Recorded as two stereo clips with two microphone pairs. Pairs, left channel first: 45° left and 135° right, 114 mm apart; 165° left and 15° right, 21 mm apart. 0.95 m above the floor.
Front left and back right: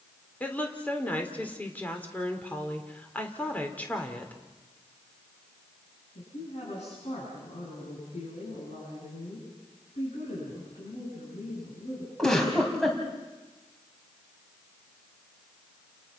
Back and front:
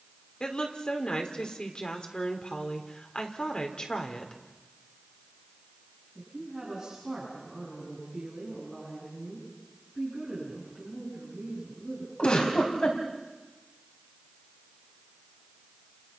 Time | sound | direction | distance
0.4 | a woman speaking | 125° left | 3.5 m
6.2 | a woman speaking | 70° left | 10 m
12.2 | a giggle | 135° left | 4.5 m